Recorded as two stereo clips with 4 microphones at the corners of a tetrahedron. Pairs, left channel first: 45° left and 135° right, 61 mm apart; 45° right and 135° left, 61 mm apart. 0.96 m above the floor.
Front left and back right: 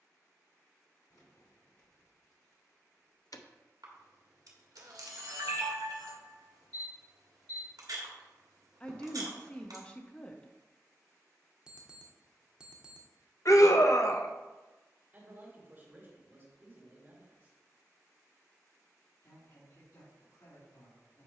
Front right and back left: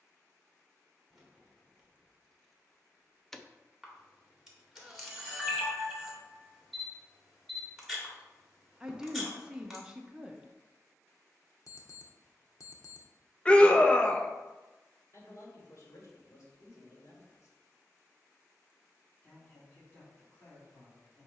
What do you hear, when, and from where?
1.1 s keys jangling: 50° left, 2.0 m; by 3.5 s 40° left, 0.5 m
3.8 s a camera shutter: 135° right, 1.6 m
8.8 s a woman speaking: 80° left, 0.7 m
11.7 s an alarm clock: 65° right, 1.0 m
13.4 s a scream: 25° left, 0.7 m
15.1 s a man speaking: 80° right, 2.5 m
19.2 s a man speaking: 40° left, 3.5 m